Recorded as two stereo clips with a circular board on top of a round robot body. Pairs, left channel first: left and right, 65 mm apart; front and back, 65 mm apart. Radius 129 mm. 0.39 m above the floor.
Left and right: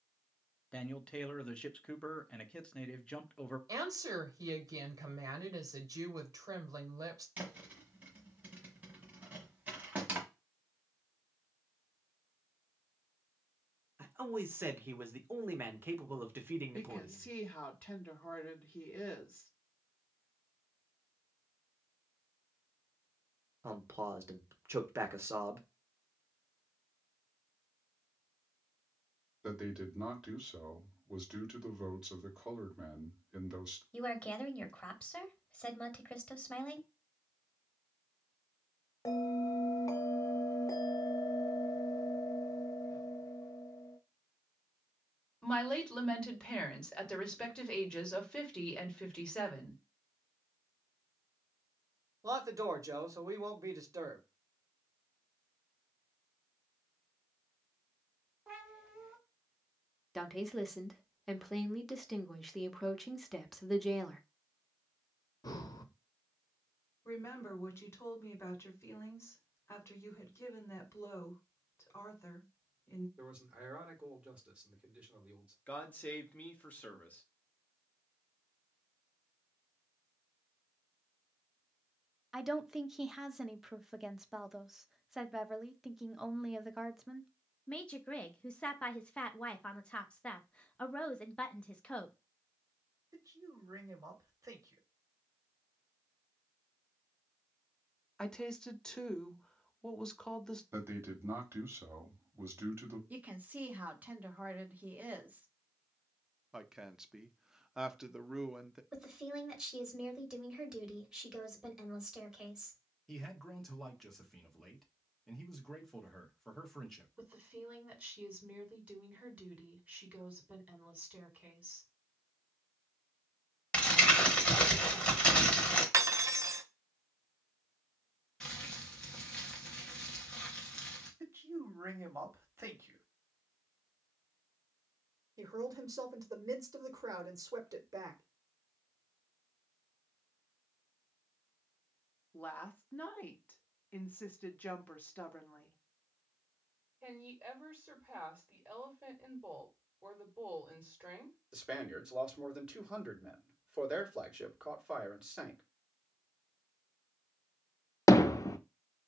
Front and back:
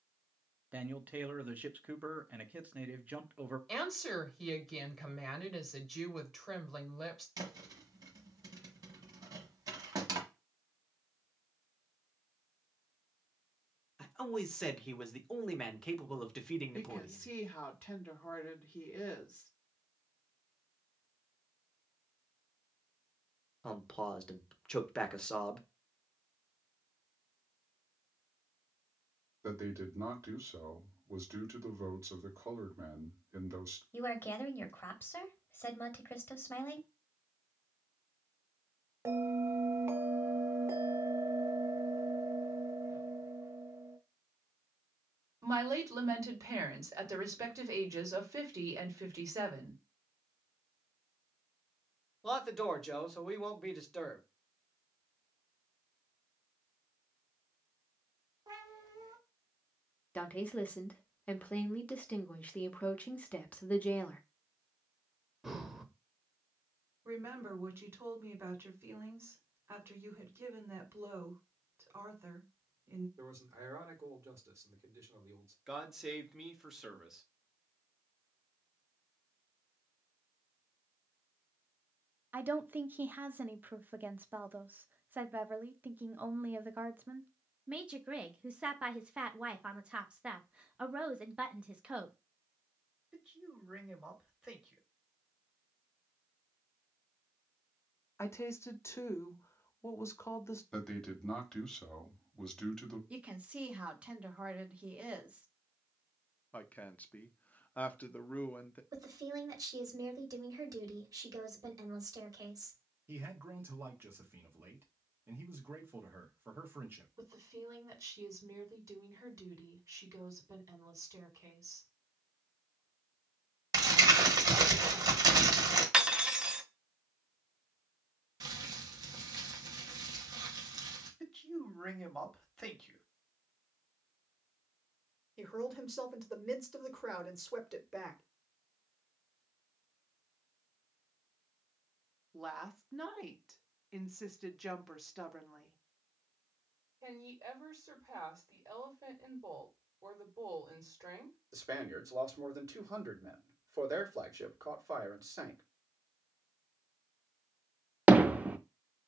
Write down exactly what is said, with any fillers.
Daniel Taylor, the ship's cooper, and a Kits native jumped over. "Answer," he again commanded as the Jew with trembling lips "I always said he was the only man capable of defeating Napoleon." You can see how tender-hearted he is. Helm paused and choked back a sob. That they did not do so was due to the votes of the colored men in those... "You are gathering your crops, sir?" said Monte Cristo, smiling. My late lamented parents at the respective ages of fifty and fifty-seven. Lock the door, Joe, so we won't be disturbed. Dantes listened and plainly distinguished the approaching steps of the jailer. "Remember what you told me about your feelings after you had given that blow to Arthur in..." There was an ironical justice in the condition of the old... "God saved me for service." "I don't think he has any proof against Baldos," said Beverly, thinking only of the guardsman. Major Grigg, who sat by his fat wife on the top step, arose and buttoned his coat. "Did you ring him up? Thank you." "I tasted, too, what was called the..." That they did not do so was due to the... You can see how tender-hearted he is. "I can't be. After the ruin..." With the feeling that she is merely doing her duty, she goes up an endless staircase. He had grown to like Josephine of late, and he was grateful to her for her friendship. With the feeling that she is merely doing her duty, she goes up an endless staircase. "Did you ring him up? Thank you." He hurled himself into the midst of the crowd and swept it back. "Last night," insisted Jumper stubbornly. "Can ye ever surpass the elephant in bulk or the bull in strength?" The Spaniards lost more than two hundred men, for their flagship caught fire and sank.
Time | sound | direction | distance
0.7 | a man speaking | 145° left | 0.9 m
3.7 | a woman speaking | 90° right | 1.5 m
7.4 | a thud | 160° right | 1.4 m
14.0 | a man speaking | 75° right | 1.1 m
16.7 | a woman speaking | 50° left | 1.2 m
23.6 | a man speaking | 70° right | 1.1 m
29.4 | a man speaking | 165° right | 2.0 m
33.9 | a woman speaking | 30° left | 1.5 m
39.0 | a bell | 125° left | 0.6 m
45.4 | a woman speaking | 165° left | 1.8 m
52.2 | a man speaking | 90° right | 1.4 m
58.5 | a cat meowing | 170° right | 1.8 m
60.1 | a woman speaking | straight ahead | 1.1 m
65.4 | breathing | 95° left | 0.9 m
67.0 | a woman speaking | 135° left | 1.9 m
73.2 | a man speaking | 155° right | 1.9 m
75.7 | a man speaking | 105° left | 1.4 m
82.3 | a woman speaking | 170° right | 0.8 m
87.7 | a woman speaking | 135° left | 0.8 m
93.1 | a man speaking | 100° right | 1.7 m
98.2 | a woman speaking | 15° left | 1.0 m
100.7 | a man speaking | 75° right | 1.6 m
103.1 | a woman speaking | 130° right | 1.2 m
106.5 | a woman speaking | 20° right | 0.8 m
108.9 | a woman speaking | 170° right | 2.0 m
113.1 | a man speaking | 170° left | 1.6 m
117.2 | a woman speaking | 160° right | 2.5 m
123.7 | crumpling | 160° left | 1.7 m
125.9 | cutlery clinking | 105° right | 0.7 m
128.4 | crumpling | 165° left | 1.2 m
131.2 | a man speaking | 85° right | 1.7 m
135.4 | a woman speaking | 90° right | 1.4 m
142.3 | a woman speaking | 95° left | 1.1 m
147.0 | a woman speaking | 160° right | 2 m
151.5 | a man speaking | 165° right | 1.8 m
158.1 | hammering | 115° left | 0.6 m